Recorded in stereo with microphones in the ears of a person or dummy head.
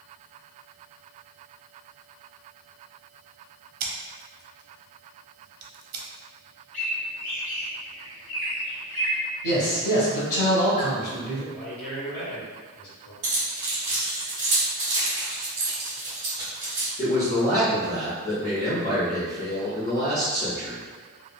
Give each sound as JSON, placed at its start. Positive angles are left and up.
{"t": 3.8, "sound": "scissors", "side_deg": -50, "distance_m": 0.6}
{"t": 6.7, "sound": "a bird", "side_deg": 5, "distance_m": 1.8}
{"t": 9.4, "sound": "a man speaking", "side_deg": 45, "distance_m": 1.4}
{"t": 11.5, "sound": "a man speaking", "side_deg": 65, "distance_m": 1.7}
{"t": 13.2, "sound": "keys jangling", "side_deg": -20, "distance_m": 1.1}
{"t": 17.0, "sound": "a man speaking", "side_deg": 20, "distance_m": 0.9}